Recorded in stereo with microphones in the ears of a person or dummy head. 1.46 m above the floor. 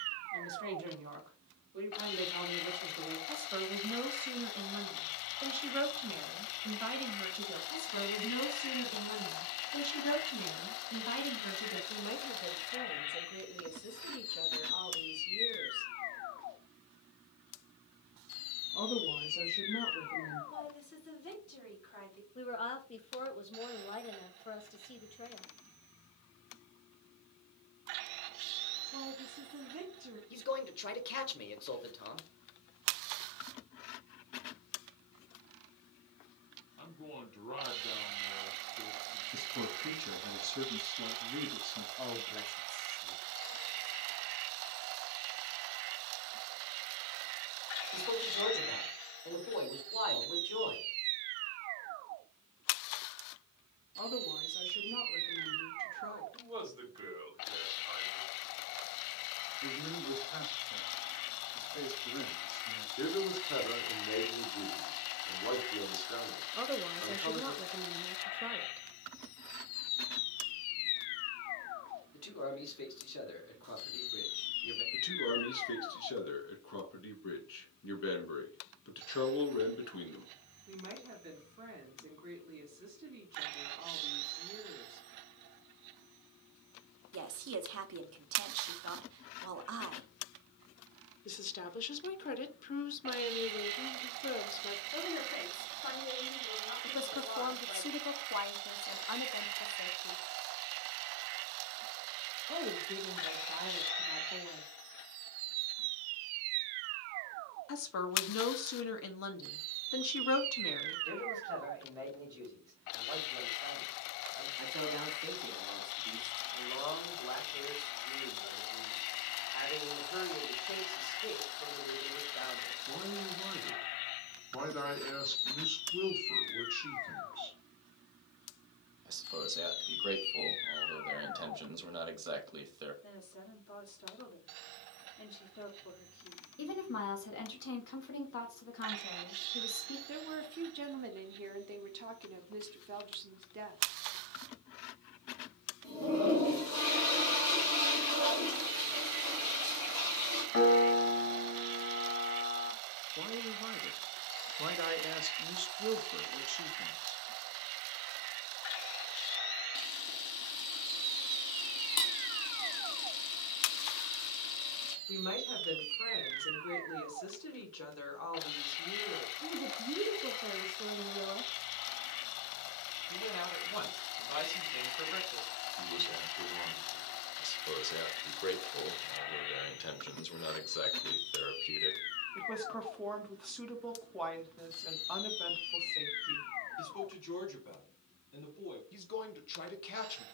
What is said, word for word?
I'm a stranger in York. Will you kindly tell me which is the way? Hesper was no sooner in London than she wrote to Mary, inviting her to go. Hesper was no sooner in London than she wrote to Mary, inviting her to go. We might have been friends and greatly assisted each other all these years. Otherwise, I should not recommend. Why, this is a victory, cried the... We were off before it was more than light enough for us to see the trail. Why, this is a victory. He's going to try to catch me, exulted Tom. I'm going to ride down there. This poor creature had a certain slight read at some... Oh, bless us. He spoke to George about it, and the boy was wild with joy. Otherwise, I should not recommend you to try it. Who was the girl? Yes, I know. His name was Pastor. His face grins. Susan was clever in maiden beauty, and wonderfully understanding. Otherwise, I should not recommend you to try it. The two armies faced each other at Cropredy Bridge. The two armies faced each other at Cropredy Bridge, near Banbury, but the trouble ran between them. We might have been friends and greatly assisted each other all these years. Yes, he is happy and content, she thought, while I... This establishes my credit, proves my ability, and confirms my... Over your face, finally you will not... It was performed with suitable quietness and uneventful safety. I was given by Violet to my boy. Hesper was no sooner in London than she wrote to Mary. Susan was clever in maidenly duties, and wonderfully understanding. I fell down thinking of lost beast, and long black hairs streamed by the wind. Having in the hurry of the chase escaped from the ridiculous boundary. Why are you writing? Might I ask Miss Wilfer what she thinks? I suppose they ought to be grateful, although their intentions were not exactly thorough. Then a sudden thought startled her, and she felt for her key. Even if Miles had entertained comforting thoughts to the contrary, he was speak. There were a few gentlemen in here, and they were talking of Mister Felderson's death. Why are you writing? Might I ask Miss Wilfer what she thinks? We might have been friends and greatly assisted each other all these years. It was a beautiful place, Lady Willa. We went out at once to buy some things for breakfast. He was after one. I suppose they ought to be grateful, although their intentions were not exactly therapeutic. It was performed with suitable quietness and uneventful safety. He spoke to George about it, and the boy, he's going to try to catch me.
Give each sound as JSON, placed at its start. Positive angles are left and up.
{"t": 0.3, "sound": "a woman speaking", "side_deg": -55, "distance_m": 0.8}
{"t": 3.3, "sound": "a woman speaking", "side_deg": -15, "distance_m": 0.6}
{"t": 7.7, "sound": "a woman speaking", "side_deg": 45, "distance_m": 1.8}
{"t": 11.9, "sound": "a woman speaking", "side_deg": 65, "distance_m": 1.5}
{"t": 18.7, "sound": "a woman speaking", "side_deg": 45, "distance_m": 1.0}
{"t": 20.5, "sound": "a woman speaking", "side_deg": 55, "distance_m": 2.0}
{"t": 22.4, "sound": "a woman speaking", "side_deg": 35, "distance_m": 0.6}
{"t": 28.9, "sound": "a woman speaking", "side_deg": -35, "distance_m": 0.7}
{"t": 30.3, "sound": "a man speaking", "side_deg": 50, "distance_m": 0.7}
{"t": 36.8, "sound": "a man speaking", "side_deg": 40, "distance_m": 0.8}
{"t": 39.3, "sound": "a man speaking", "side_deg": -25, "distance_m": 0.7}
{"t": 42.0, "sound": "a man speaking", "side_deg": 5, "distance_m": 1.3}
{"t": 47.9, "sound": "a man speaking", "side_deg": 65, "distance_m": 2.0}
{"t": 54.0, "sound": "a woman speaking", "side_deg": 50, "distance_m": 1.9}
{"t": 56.3, "sound": "a man speaking", "side_deg": -20, "distance_m": 1.3}
{"t": 59.6, "sound": "a man speaking", "side_deg": 65, "distance_m": 1.4}
{"t": 63.0, "sound": "a man speaking", "side_deg": 75, "distance_m": 1.2}
{"t": 66.5, "sound": "a woman speaking", "side_deg": -10, "distance_m": 0.5}
{"t": 72.1, "sound": "a man speaking", "side_deg": 75, "distance_m": 1.2}
{"t": 74.9, "sound": "a man speaking", "side_deg": 65, "distance_m": 1.5}
{"t": 80.7, "sound": "a woman speaking", "side_deg": -40, "distance_m": 1.4}
{"t": 87.1, "sound": "a woman speaking", "side_deg": -70, "distance_m": 0.6}
{"t": 91.2, "sound": "a woman speaking", "side_deg": 40, "distance_m": 0.6}
{"t": 94.9, "sound": "a woman speaking", "side_deg": 55, "distance_m": 2.0}
{"t": 96.8, "sound": "a woman speaking", "side_deg": 70, "distance_m": 0.7}
{"t": 102.5, "sound": "a woman speaking", "side_deg": -25, "distance_m": 0.7}
{"t": 107.7, "sound": "a woman speaking", "side_deg": 70, "distance_m": 0.7}
{"t": 111.0, "sound": "a man speaking", "side_deg": -15, "distance_m": 1.4}
{"t": 114.6, "sound": "a man speaking", "side_deg": -55, "distance_m": 0.8}
{"t": 116.5, "sound": "a man speaking", "side_deg": 80, "distance_m": 1.4}
{"t": 122.9, "sound": "a man speaking", "side_deg": 15, "distance_m": 1.3}
{"t": 129.1, "sound": "a man speaking", "side_deg": -20, "distance_m": 0.6}
{"t": 133.0, "sound": "a woman speaking", "side_deg": 65, "distance_m": 1.8}
{"t": 136.6, "sound": "a woman speaking", "side_deg": 60, "distance_m": 1.0}
{"t": 140.1, "sound": "a woman speaking", "side_deg": -50, "distance_m": 0.6}
{"t": 145.8, "sound": "a toilet flushing", "side_deg": 35, "distance_m": 1.6}
{"t": 150.5, "sound": "a piano", "side_deg": 50, "distance_m": 1.2}
{"t": 153.2, "sound": "a man speaking", "side_deg": -55, "distance_m": 0.6}
{"t": 159.8, "sound": "a camera shutter", "side_deg": 70, "distance_m": 0.8}
{"t": 165.1, "sound": "a woman speaking", "side_deg": 85, "distance_m": 1.4}
{"t": 169.4, "sound": "a woman speaking", "side_deg": -25, "distance_m": 0.6}
{"t": 173.1, "sound": "a man speaking", "side_deg": 80, "distance_m": 1.4}
{"t": 175.8, "sound": "a man speaking", "side_deg": 75, "distance_m": 1.6}
{"t": 177.4, "sound": "a man speaking", "side_deg": 60, "distance_m": 0.8}
{"t": 182.3, "sound": "a woman speaking", "side_deg": 5, "distance_m": 1.0}
{"t": 186.8, "sound": "a man speaking", "side_deg": 70, "distance_m": 2.0}
{"t": 188.9, "sound": "a man speaking", "side_deg": 50, "distance_m": 0.8}